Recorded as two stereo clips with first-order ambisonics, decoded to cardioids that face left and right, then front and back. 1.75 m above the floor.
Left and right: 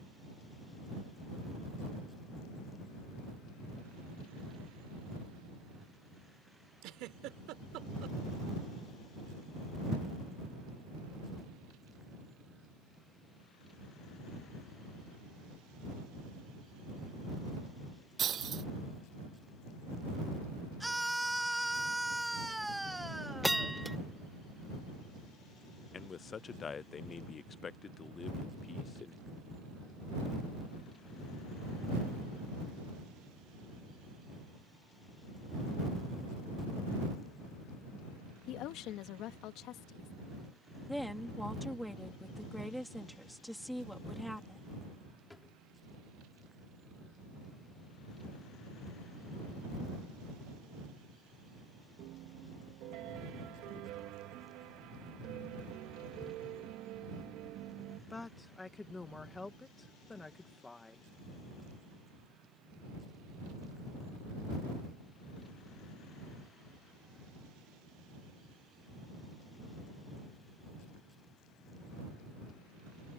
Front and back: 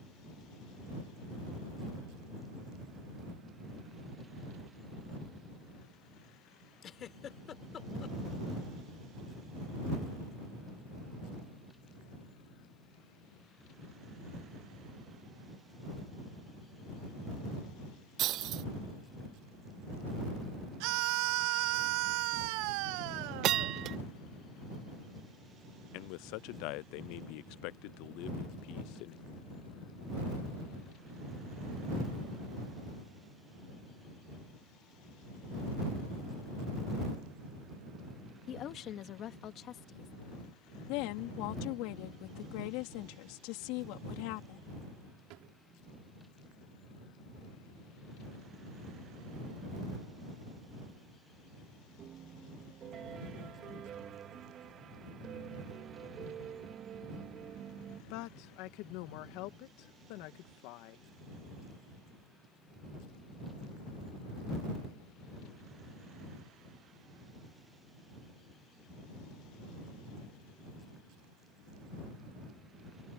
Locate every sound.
6.8 s a giggle: 60° right
18.2 s breaking glass: 145° right
20.8 s a scream: 175° right
23.4 s a bell: 175° right
25.9 s a man speaking: 20° left
38.5 s a woman speaking: 50° left
40.9 s a woman speaking: straight ahead
45.3 s a drawer: 175° left
52.0 s a piano: 125° right
58.1 s a woman speaking: 10° left